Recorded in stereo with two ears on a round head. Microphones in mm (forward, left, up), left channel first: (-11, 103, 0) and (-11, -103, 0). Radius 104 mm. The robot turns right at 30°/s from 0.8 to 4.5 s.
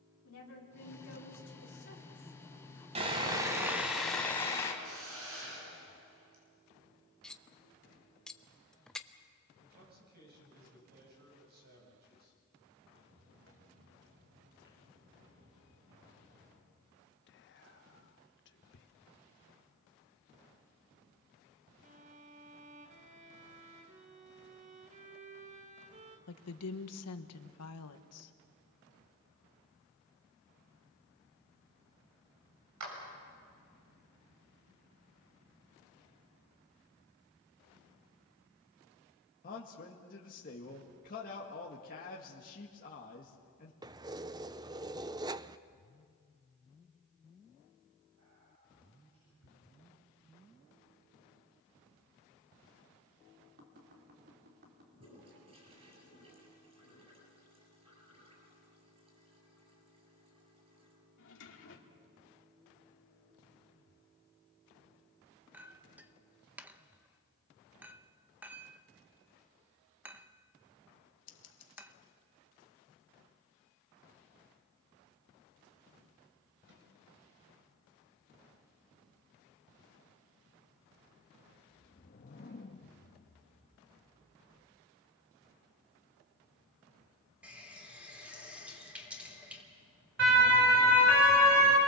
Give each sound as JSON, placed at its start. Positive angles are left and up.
{"t": 0.2, "sound": "a woman speaking", "azimuth_deg": 100, "distance_m": 5.0}
{"t": 3.0, "sound": "sawing", "azimuth_deg": -35, "distance_m": 3.0}
{"t": 4.8, "sound": "a hiss", "side_deg": -70, "distance_m": 6.0}
{"t": 7.2, "sound": "cutlery clinking", "side_deg": 5, "distance_m": 0.8}
{"t": 9.6, "sound": "a man speaking", "side_deg": -50, "distance_m": 7.5}
{"t": 12.8, "sound": "footsteps", "side_deg": -45, "distance_m": 6.0}
{"t": 17.3, "sound": "whispering", "side_deg": 55, "distance_m": 1.5}
{"t": 21.8, "sound": "a violin", "side_deg": -35, "distance_m": 1.5}
{"t": 26.3, "sound": "a woman speaking", "side_deg": 80, "distance_m": 1.5}
{"t": 32.8, "sound": "a clap", "side_deg": -85, "distance_m": 7.5}
{"t": 39.4, "sound": "a man speaking", "side_deg": 40, "distance_m": 1.9}
{"t": 43.8, "sound": "keys jangling", "side_deg": -20, "distance_m": 0.5}
{"t": 48.2, "sound": "whispering", "side_deg": -70, "distance_m": 7.5}
{"t": 53.6, "sound": "tapping", "side_deg": -50, "distance_m": 3.5}
{"t": 54.9, "sound": "a toilet flushing", "side_deg": -30, "distance_m": 7.5}
{"t": 61.2, "sound": "a drawer", "side_deg": 60, "distance_m": 2.5}
{"t": 65.5, "sound": "a clink", "side_deg": -10, "distance_m": 0.7}
{"t": 71.3, "sound": "scissors", "side_deg": 60, "distance_m": 1.3}
{"t": 76.7, "sound": "a microwave", "side_deg": -55, "distance_m": 6.0}
{"t": 81.7, "sound": "a whoosh", "side_deg": 40, "distance_m": 1.1}
{"t": 87.4, "sound": "a running tap", "side_deg": -5, "distance_m": 3.5}
{"t": 90.2, "sound": "a siren", "side_deg": -55, "distance_m": 7.0}